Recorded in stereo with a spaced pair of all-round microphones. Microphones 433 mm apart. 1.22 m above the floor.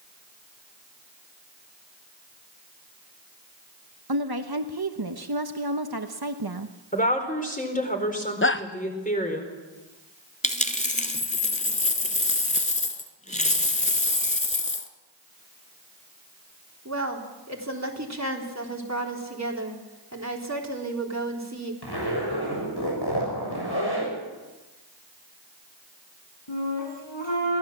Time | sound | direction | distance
4.1 | a woman speaking | 55° right (ahead or behind) | 1.1 m
6.9 | a woman speaking | 20° left (ahead or behind) | 4 m
8.4 | a shout | 30° left (ahead or behind) | 0.6 m
10.4 | a dropped coin | 15° left (ahead or behind) | 1.2 m
16.9 | a woman speaking | 35° right (ahead or behind) | 4 m
21.8 | a zipper | 65° left (ahead or behind) | 7 m
26.5 | a flute | 80° left | 7 m